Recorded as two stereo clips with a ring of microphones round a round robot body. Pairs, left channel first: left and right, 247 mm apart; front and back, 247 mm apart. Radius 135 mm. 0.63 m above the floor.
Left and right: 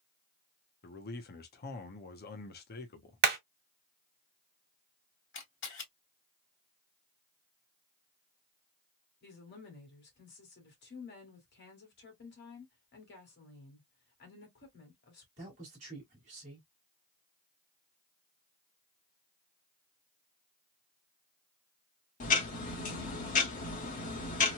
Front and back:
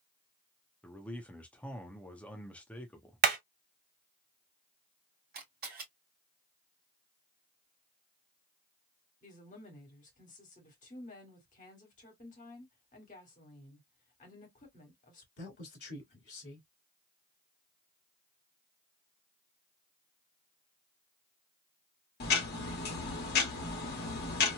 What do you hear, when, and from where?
0.8 s a man speaking: 85° left, 0.8 m
3.2 s hammering: 135° right, 1.8 m
5.3 s a camera shutter: 125° left, 1.7 m
9.2 s a woman speaking: 55° left, 1.7 m
15.4 s a man speaking: 35° right, 1.6 m
22.2 s ticking: 40° left, 1.2 m